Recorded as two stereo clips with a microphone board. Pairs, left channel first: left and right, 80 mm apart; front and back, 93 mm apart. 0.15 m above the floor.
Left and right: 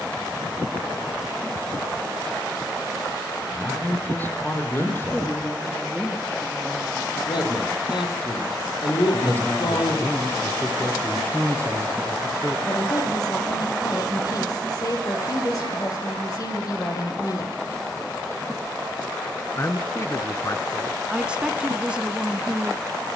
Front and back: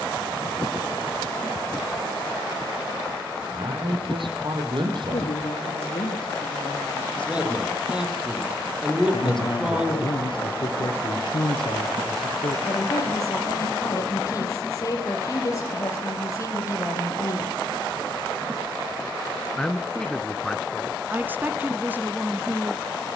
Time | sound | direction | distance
3.4 | a man speaking | 160° left | 6.5 m
5.1 | a woman speaking | 10° left | 4.5 m
7.3 | a man speaking | 100° left | 5 m
9.1 | a man speaking | 20° left | 3.5 m
12.7 | a woman speaking | 50° left | 5.5 m
19.6 | a man speaking | 80° left | 1.2 m
21.1 | a woman speaking | 150° right | 1.2 m